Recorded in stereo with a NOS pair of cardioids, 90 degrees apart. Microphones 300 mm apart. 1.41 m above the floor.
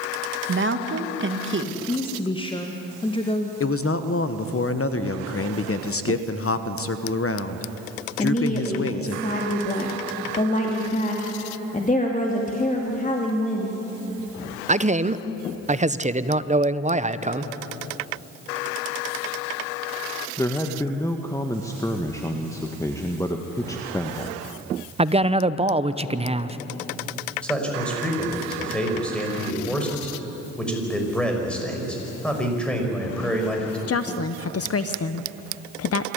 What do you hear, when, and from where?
0.5 s a woman speaking: 40° right, 2 m
1.9 s a woman speaking: 15° left, 2 m
3.6 s a man speaking: 50° left, 1.3 m
8.2 s a woman speaking: 25° left, 2.5 m
14.7 s a man speaking: 25° right, 0.9 m
20.4 s a man speaking: 10° left, 1.6 m
25.0 s a man speaking: 20° right, 0.9 m
27.4 s a man speaking: 5° left, 6 m
33.9 s a woman speaking: 50° left, 0.8 m